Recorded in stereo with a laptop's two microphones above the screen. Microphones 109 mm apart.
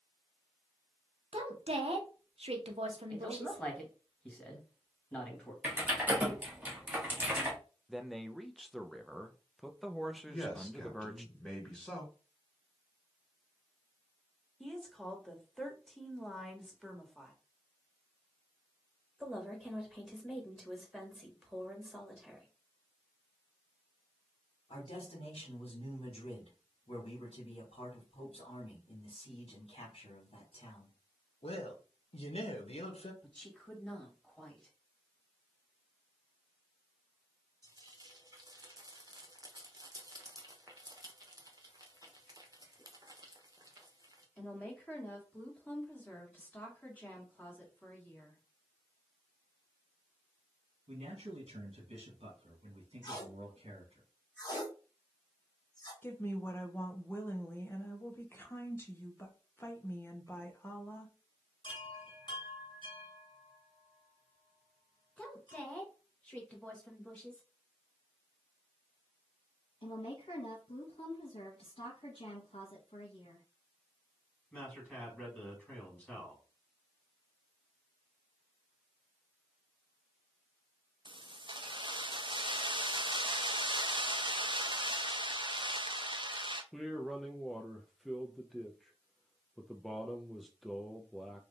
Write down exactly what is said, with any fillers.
Don't, Dad! Shrieked a voice from the bushes. It don't look like it, he said, nodding toward them. Then they reached the river, put the horses yes, under Captain, the birch. Maybe so. He is called the thirteen-line spermophile. The lover cannot paint his maiden to his fancy, poor and solitary. Our destination was New Madrid, where we were to be a part of Pope's army in the siege and capture of that town. Well, you know, the old ship... But she could not quite. And I'll make her enough blue plum preserve to stock her jam closet for a year. We naturally turn to Bishop Butler when we think of moral character. Give me what I want willingly, and I will be kind to you, but fight me, and by Allah... Don't, Dad! Shrieked a voice from the bushes. And we'll make her enough blue plum preserve to stock her jam closet for a year. Master Tad read the trail himself. Clear running water filled the ditch, but the bottom was dull black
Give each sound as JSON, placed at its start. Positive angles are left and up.
{"t": 1.3, "sound": "a woman speaking", "side_deg": -65, "distance_m": 1.1}
{"t": 3.1, "sound": "a man speaking", "side_deg": 10, "distance_m": 1.9}
{"t": 5.6, "sound": "typing on a keyboard", "side_deg": -10, "distance_m": 1.0}
{"t": 7.9, "sound": "a man speaking", "side_deg": 0, "distance_m": 0.6}
{"t": 10.3, "sound": "a man speaking", "side_deg": 0, "distance_m": 1.9}
{"t": 14.6, "sound": "a woman speaking", "side_deg": 5, "distance_m": 1.5}
{"t": 19.2, "sound": "a woman speaking", "side_deg": 0, "distance_m": 1.5}
{"t": 24.7, "sound": "a man speaking", "side_deg": 65, "distance_m": 1.6}
{"t": 31.4, "sound": "a man speaking", "side_deg": 65, "distance_m": 1.0}
{"t": 33.2, "sound": "a woman speaking", "side_deg": 10, "distance_m": 1.9}
{"t": 37.6, "sound": "frying", "side_deg": -35, "distance_m": 0.8}
{"t": 44.4, "sound": "a woman speaking", "side_deg": 15, "distance_m": 1.5}
{"t": 50.9, "sound": "a man speaking", "side_deg": -70, "distance_m": 1.8}
{"t": 53.0, "sound": "tape being pulled", "side_deg": 40, "distance_m": 1.4}
{"t": 56.0, "sound": "a woman speaking", "side_deg": 20, "distance_m": 0.9}
{"t": 61.6, "sound": "a chime", "side_deg": 45, "distance_m": 1.7}
{"t": 65.2, "sound": "a woman speaking", "side_deg": 10, "distance_m": 1.0}
{"t": 69.8, "sound": "a woman speaking", "side_deg": 60, "distance_m": 1.5}
{"t": 74.5, "sound": "a man speaking", "side_deg": 10, "distance_m": 1.9}
{"t": 81.0, "sound": "keys jangling", "side_deg": -45, "distance_m": 0.6}
{"t": 86.7, "sound": "a man speaking", "side_deg": 0, "distance_m": 0.5}